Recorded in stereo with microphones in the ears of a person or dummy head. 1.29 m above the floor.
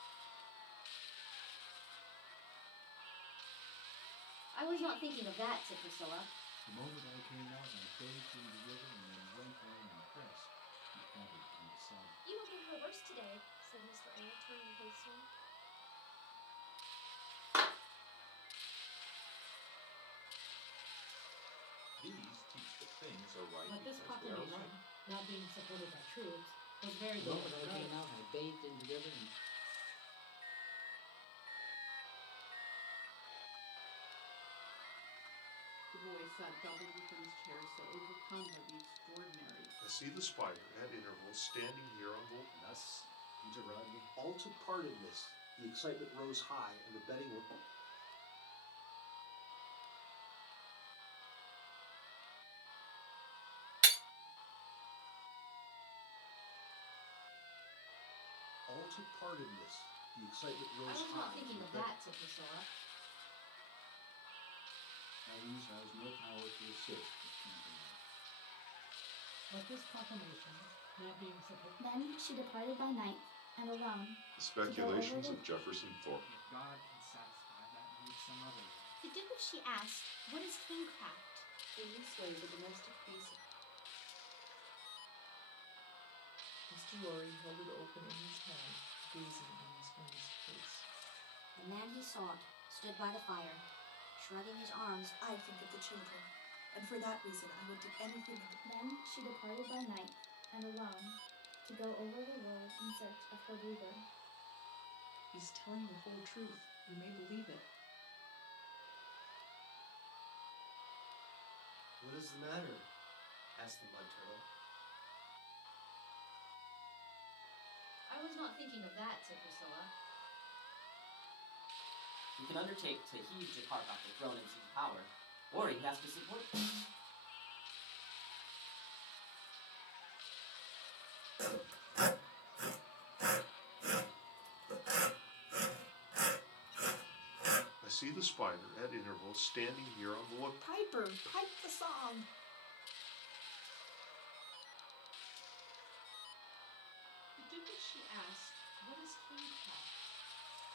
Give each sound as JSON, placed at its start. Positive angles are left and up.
{"t": 4.5, "sound": "a woman speaking", "side_deg": -15, "distance_m": 0.6}
{"t": 6.7, "sound": "a man speaking", "side_deg": 55, "distance_m": 1.1}
{"t": 12.2, "sound": "a woman speaking", "side_deg": 65, "distance_m": 0.8}
{"t": 17.5, "sound": "a clap", "side_deg": -15, "distance_m": 0.6}
{"t": 22.0, "sound": "a man speaking", "side_deg": -50, "distance_m": 1.0}
{"t": 23.7, "sound": "a man speaking", "side_deg": -5, "distance_m": 0.8}
{"t": 27.2, "sound": "a man speaking", "side_deg": 65, "distance_m": 0.7}
{"t": 29.4, "sound": "a microwave", "side_deg": 35, "distance_m": 0.5}
{"t": 35.9, "sound": "a woman speaking", "side_deg": -50, "distance_m": 1.1}
{"t": 39.8, "sound": "a man speaking", "side_deg": 60, "distance_m": 0.9}
{"t": 42.5, "sound": "a man speaking", "side_deg": 25, "distance_m": 0.6}
{"t": 44.2, "sound": "a man speaking", "side_deg": -20, "distance_m": 0.6}
{"t": 47.5, "sound": "tapping", "side_deg": -55, "distance_m": 1.1}
{"t": 53.8, "sound": "breaking glass", "side_deg": -65, "distance_m": 0.8}
{"t": 58.7, "sound": "a man speaking", "side_deg": 50, "distance_m": 1.0}
{"t": 60.8, "sound": "a woman speaking", "side_deg": -80, "distance_m": 0.8}
{"t": 65.3, "sound": "a man speaking", "side_deg": -50, "distance_m": 1.3}
{"t": 69.5, "sound": "a man speaking", "side_deg": -60, "distance_m": 1.2}
{"t": 71.8, "sound": "a woman speaking", "side_deg": -50, "distance_m": 1.1}
{"t": 74.4, "sound": "a man speaking", "side_deg": -65, "distance_m": 0.8}
{"t": 76.3, "sound": "a man speaking", "side_deg": -50, "distance_m": 1.3}
{"t": 79.0, "sound": "a woman speaking", "side_deg": 10, "distance_m": 0.6}
{"t": 81.8, "sound": "a woman speaking", "side_deg": -40, "distance_m": 0.9}
{"t": 86.7, "sound": "a woman speaking", "side_deg": -5, "distance_m": 0.8}
{"t": 91.6, "sound": "a woman speaking", "side_deg": -65, "distance_m": 1.1}
{"t": 95.2, "sound": "a woman speaking", "side_deg": 50, "distance_m": 0.7}
{"t": 98.6, "sound": "a woman speaking", "side_deg": -50, "distance_m": 1.0}
{"t": 105.3, "sound": "a woman speaking", "side_deg": 45, "distance_m": 0.7}
{"t": 112.0, "sound": "a man speaking", "side_deg": -60, "distance_m": 1.0}
{"t": 118.1, "sound": "a woman speaking", "side_deg": -65, "distance_m": 1.0}
{"t": 122.4, "sound": "a man speaking", "side_deg": -25, "distance_m": 1.0}
{"t": 126.5, "sound": "a snare drum", "side_deg": -45, "distance_m": 1.1}
{"t": 131.4, "sound": "sawing", "side_deg": -75, "distance_m": 0.8}
{"t": 137.8, "sound": "a man speaking", "side_deg": 15, "distance_m": 0.6}
{"t": 140.6, "sound": "a woman speaking", "side_deg": 80, "distance_m": 0.7}
{"t": 147.4, "sound": "a woman speaking", "side_deg": -60, "distance_m": 1.1}